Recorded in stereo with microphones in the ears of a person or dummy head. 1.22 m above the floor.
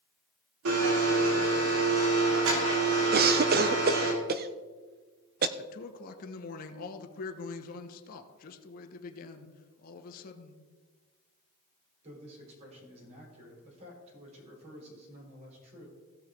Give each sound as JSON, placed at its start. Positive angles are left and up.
{"t": 0.7, "sound": "a blender", "side_deg": -65, "distance_m": 2.0}
{"t": 3.1, "sound": "a cough", "side_deg": -45, "distance_m": 0.6}
{"t": 5.6, "sound": "a man speaking", "side_deg": 40, "distance_m": 1.1}
{"t": 12.0, "sound": "a man speaking", "side_deg": -50, "distance_m": 4.0}